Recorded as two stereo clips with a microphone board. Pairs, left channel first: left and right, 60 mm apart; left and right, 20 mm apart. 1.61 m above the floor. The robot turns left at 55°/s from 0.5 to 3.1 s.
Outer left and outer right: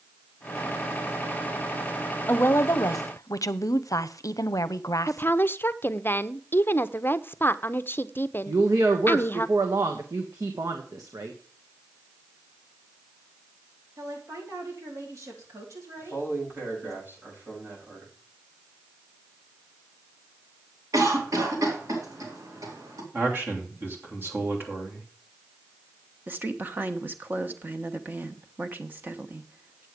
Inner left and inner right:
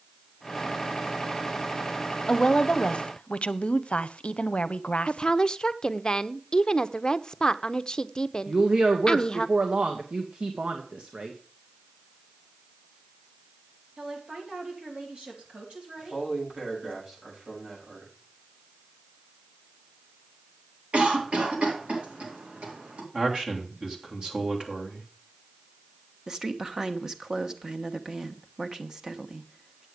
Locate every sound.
2.3 s a woman speaking: 145° left, 0.6 m; by 5.3 s 100° left, 0.6 m
5.1 s a woman speaking: 40° left (ahead or behind), 0.5 m
8.5 s a woman speaking: 85° right, 1.2 m
14.0 s a woman speaking: 65° right (ahead or behind), 4 m
16.0 s a man speaking: 40° right (ahead or behind), 7.5 m
20.9 s a cough: 85° right, 3 m
23.1 s a man speaking: 40° right (ahead or behind), 3 m
26.3 s a woman speaking: 35° right (ahead or behind), 1.1 m